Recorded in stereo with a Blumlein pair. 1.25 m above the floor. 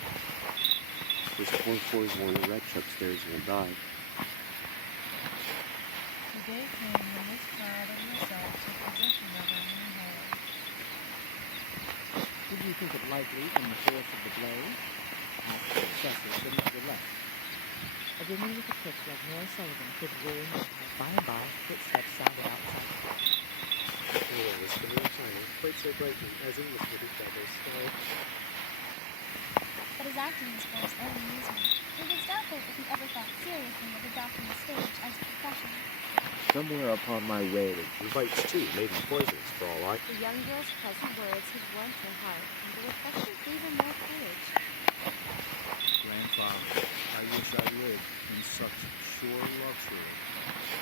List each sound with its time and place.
1.4 s a man speaking: 55° right
6.3 s a woman speaking: 55° left
12.5 s a man speaking: 60° left
18.2 s a woman speaking: 30° left
21.0 s a man speaking: 60° left
24.3 s a man speaking: 60° left
30.0 s a woman speaking: 25° left
36.5 s a man speaking: 15° left
38.0 s a man speaking: 40° left
40.1 s a woman speaking: 60° left
46.0 s a man speaking: 70° left